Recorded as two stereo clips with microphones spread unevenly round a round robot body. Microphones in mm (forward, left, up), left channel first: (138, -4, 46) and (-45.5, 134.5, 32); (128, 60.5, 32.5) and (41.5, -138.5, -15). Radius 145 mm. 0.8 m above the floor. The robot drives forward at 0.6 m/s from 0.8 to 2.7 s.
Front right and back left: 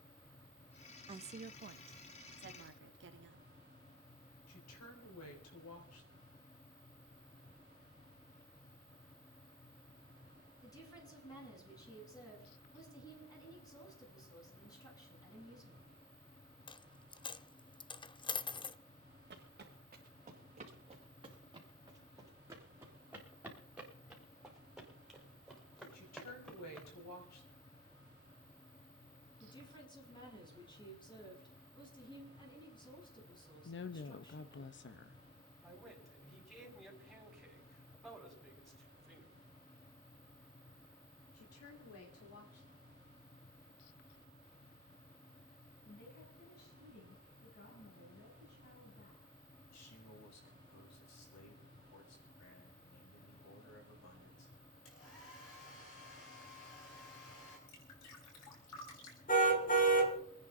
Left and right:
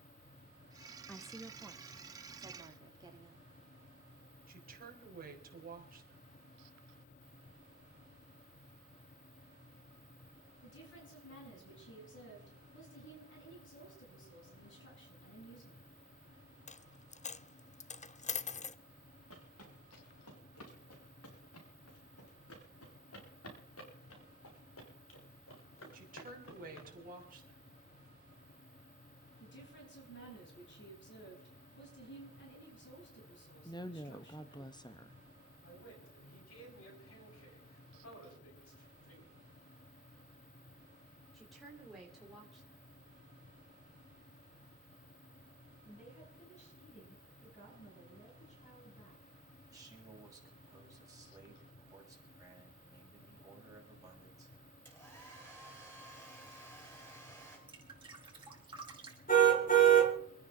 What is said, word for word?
I see your point, said Margaret, getting up. She turned away to watch them. The difference of manners which he observed was to him an inexhaustible source of instruction and amusement. She turned away to watch them. The difference of manners which he observed was to him an inexhaustible source no, of instruction. No, no, God bless her. I went and he gave me a pancake, about as big as two fingers. She turned away to watch them. When they had finished eating, the godmother led the child back. Shingle was composed of slate and quartz of granite, named in the order of abundance.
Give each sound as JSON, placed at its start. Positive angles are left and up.
{"t": 1.1, "sound": "a woman speaking", "azimuth_deg": 170, "distance_m": 0.7}
{"t": 4.5, "sound": "a woman speaking", "azimuth_deg": -70, "distance_m": 4.0}
{"t": 10.6, "sound": "a woman speaking", "azimuth_deg": 35, "distance_m": 9.5}
{"t": 16.7, "sound": "a dropped coin", "azimuth_deg": 25, "distance_m": 0.6}
{"t": 19.3, "sound": "footsteps", "azimuth_deg": 100, "distance_m": 3.5}
{"t": 25.9, "sound": "a woman speaking", "azimuth_deg": -65, "distance_m": 5.5}
{"t": 29.4, "sound": "a woman speaking", "azimuth_deg": 35, "distance_m": 7.5}
{"t": 33.6, "sound": "a woman speaking", "azimuth_deg": -10, "distance_m": 0.8}
{"t": 35.6, "sound": "a man speaking", "azimuth_deg": 55, "distance_m": 7.0}
{"t": 41.3, "sound": "a woman speaking", "azimuth_deg": -25, "distance_m": 3.0}
{"t": 45.9, "sound": "a woman speaking", "azimuth_deg": 10, "distance_m": 7.0}
{"t": 49.7, "sound": "a man speaking", "azimuth_deg": -40, "distance_m": 6.0}
{"t": 54.9, "sound": "a hair dryer", "azimuth_deg": -15, "distance_m": 9.5}
{"t": 57.7, "sound": "dripping", "azimuth_deg": -45, "distance_m": 6.5}
{"t": 59.3, "sound": "a car horn", "azimuth_deg": 15, "distance_m": 4.0}